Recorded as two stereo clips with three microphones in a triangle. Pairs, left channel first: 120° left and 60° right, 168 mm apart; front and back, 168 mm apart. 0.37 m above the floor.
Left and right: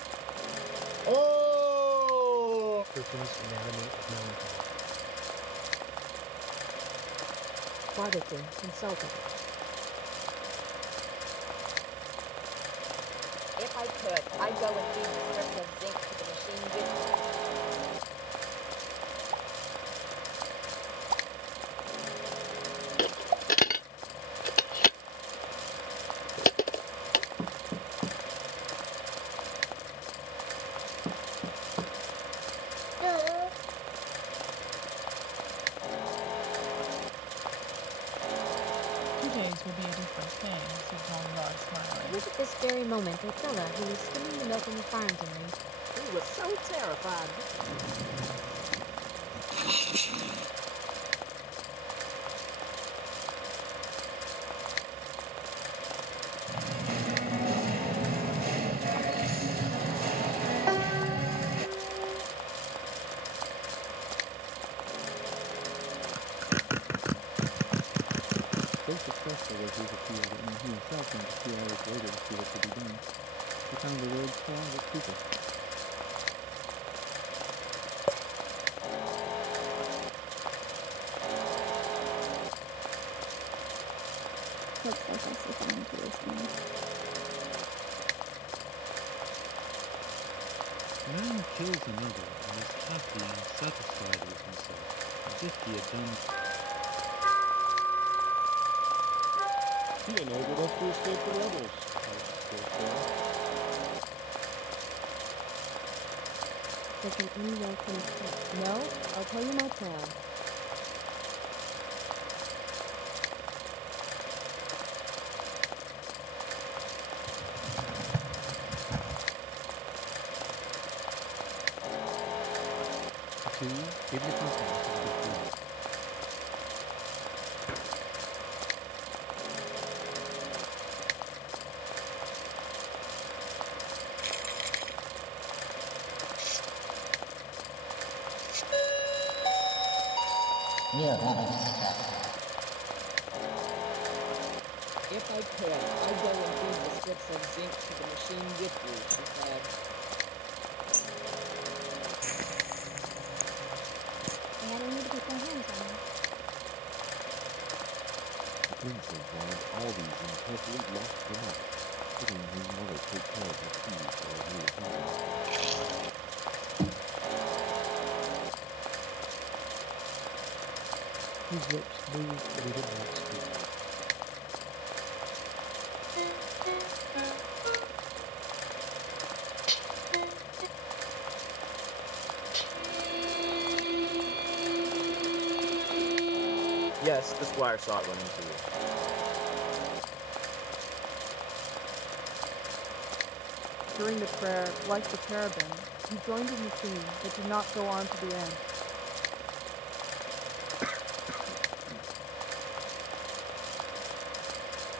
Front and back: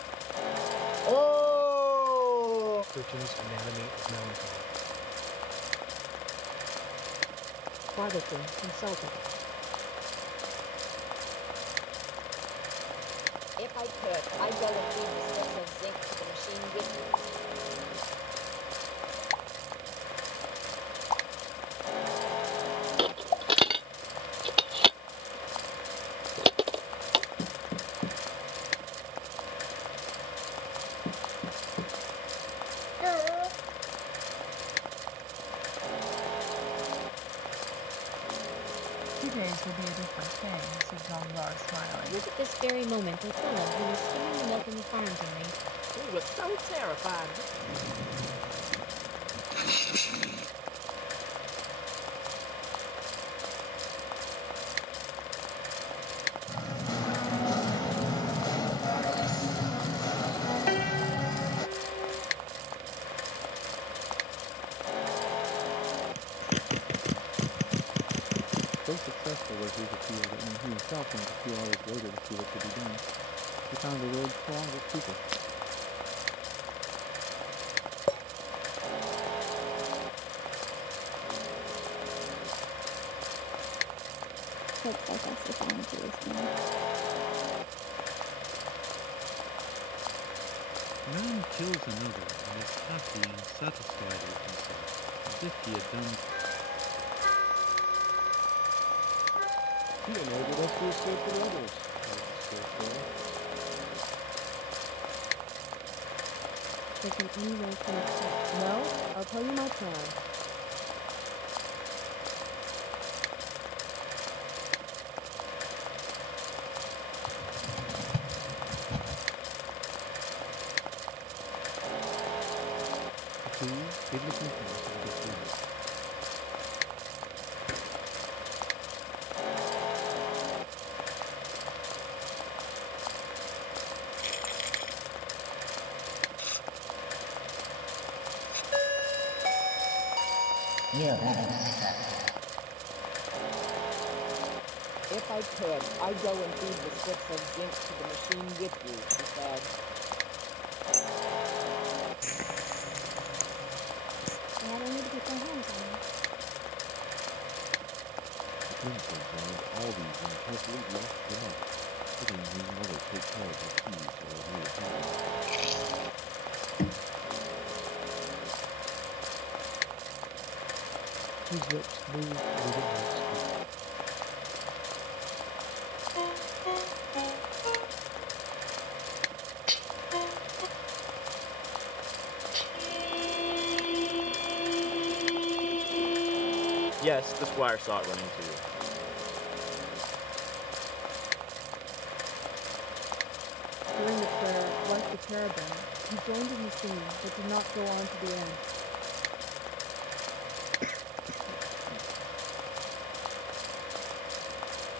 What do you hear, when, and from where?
1.1 s a shout: 80° right; by 2.8 s 40° right
2.9 s a man speaking: 75° right
8.0 s a woman speaking: 15° right
13.6 s a woman speaking: 15° left
17.1 s a pop: 45° right
23.0 s a dropped coin: 125° left
27.4 s knocking: 5° left
33.0 s a child speaking: 115° right
39.2 s a woman speaking: 115° right
42.0 s a woman speaking: straight behind
46.0 s a woman speaking: 105° right
47.5 s a drawer: 170° right
49.5 s a sneeze: 10° right
56.5 s singing: 60° right
60.7 s a piano: 5° left
66.2 s a zipper: 135° right
68.9 s a man speaking: 70° right
75.3 s breaking glass: 95° right
78.1 s a clink: 50° left
84.8 s a woman speaking: 45° right
91.1 s a man speaking: 30° right
96.3 s a flute: 160° right
100.1 s a man speaking: 10° right
107.0 s a woman speaking: 15° right
108.5 s a woman speaking: 115° right
117.3 s a cupboard door: 135° right
123.5 s a man speaking: 145° right
127.7 s a door slam: 160° right
134.2 s keys jangling: 35° right
136.4 s tearing paper: 80° right
138.7 s a doorbell: 175° left
145.1 s a woman speaking: 80° right
149.1 s hammering: 175° right
152.2 s frying: 30° right
154.6 s a woman speaking: 115° right
158.7 s a man speaking: 130° right
165.4 s chewing: 15° right
166.8 s knocking: 10° right
171.5 s a man speaking: 120° right
176.2 s a ringtone: 50° right
179.7 s dishes clattering: 150° left
182.7 s a violin: 45° right
187.0 s a man speaking: 75° left
194.0 s a woman speaking: 145° right
200.8 s a cough: 145° right